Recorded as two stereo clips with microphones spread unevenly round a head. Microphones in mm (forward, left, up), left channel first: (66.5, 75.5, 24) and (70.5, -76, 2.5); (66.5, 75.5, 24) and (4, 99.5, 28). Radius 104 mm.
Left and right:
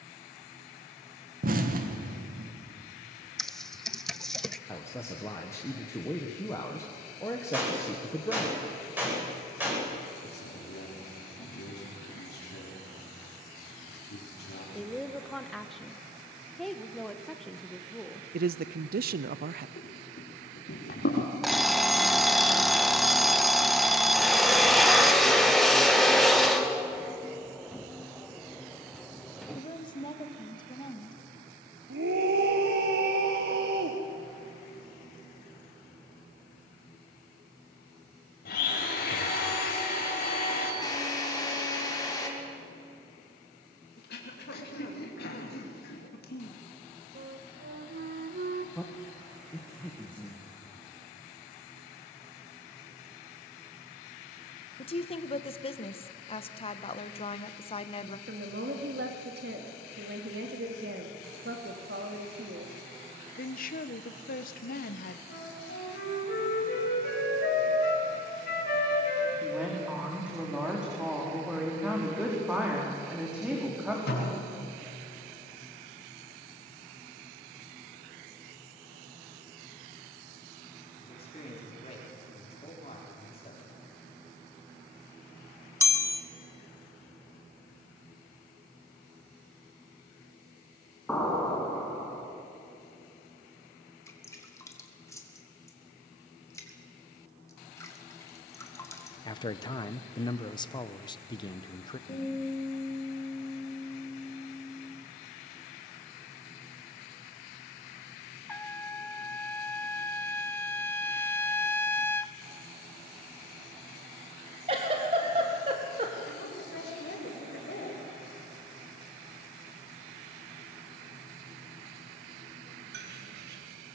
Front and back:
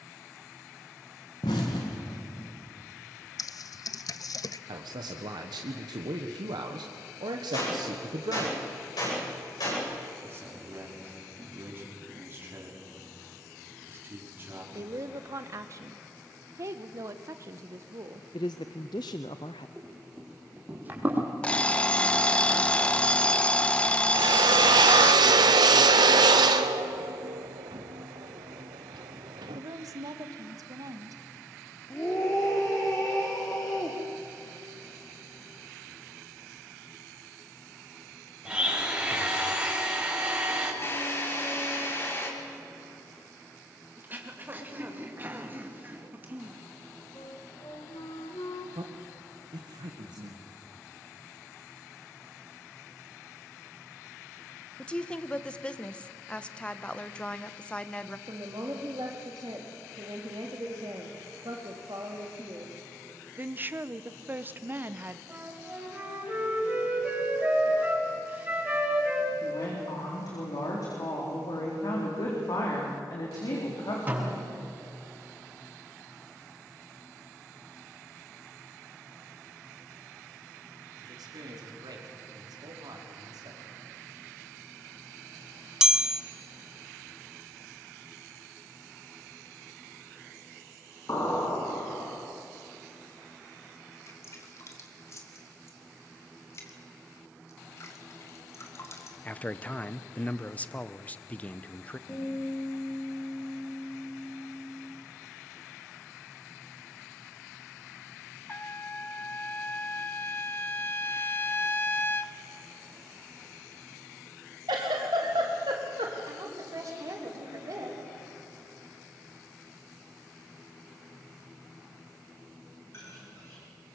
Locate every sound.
1.4 s an explosion: 65° right, 1.9 m
3.4 s typing on a keyboard: 5° left, 0.6 m
4.7 s a man speaking: 170° left, 1.3 m
7.5 s a gunshot: 10° right, 10 m
10.2 s a man speaking: 105° left, 4 m
14.7 s a woman speaking: 170° left, 0.9 m
18.3 s a man speaking: 70° right, 0.5 m
19.8 s footsteps: 80° left, 4 m; by 21.3 s 110° left, 3.5 m
21.4 s an alarm clock: 20° left, 0.8 m
24.1 s a drill: straight behind, 0.8 m
29.6 s a woman speaking: 150° left, 1.4 m
31.9 s a scream: 95° right, 1.5 m
38.5 s a blender: 85° left, 5.5 m
40.8 s a drill: 30° left, 4.5 m
44.0 s throat clearing: 100° left, 2.5 m
47.1 s a flute: 75° right, 1.3 m
48.8 s a man speaking: 175° left, 1.6 m
54.8 s a woman speaking: 50° left, 1.2 m
58.3 s a woman speaking: 130° right, 2.5 m
63.4 s a woman speaking: 105° left, 1.0 m
65.3 s a flute: 95° left, 6 m
69.4 s a woman speaking: 5° right, 4 m
74.1 s a snare drum: 100° left, 6.5 m
81.0 s a man speaking: 155° left, 4 m
85.8 s a chime: 100° left, 1.0 m
91.1 s an explosion: 10° left, 5.5 m
94.1 s dripping: 20° left, 3 m
99.2 s a man speaking: 45° left, 0.9 m
102.1 s a guitar: 40° left, 3.5 m
108.5 s a trumpet: 25° left, 0.7 m
114.7 s a giggle: 155° right, 1.8 m
116.3 s a woman speaking: 130° left, 5.5 m
122.9 s a bird: 95° right, 2.5 m